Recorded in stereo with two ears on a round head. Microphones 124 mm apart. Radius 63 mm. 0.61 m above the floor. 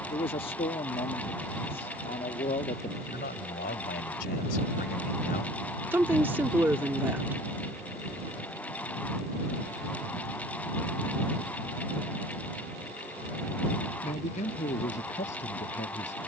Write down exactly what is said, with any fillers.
It was a stolen moment on a world at the I'll find a chance to bring everyone down. Something simpler than that. Now, the Emperor was accustomed to have his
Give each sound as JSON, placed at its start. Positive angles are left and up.
{"t": 0.1, "sound": "a man speaking", "side_deg": 40}
{"t": 3.1, "sound": "a man speaking", "side_deg": 70}
{"t": 5.9, "sound": "a woman speaking", "side_deg": -15}
{"t": 14.0, "sound": "a man speaking", "side_deg": 50}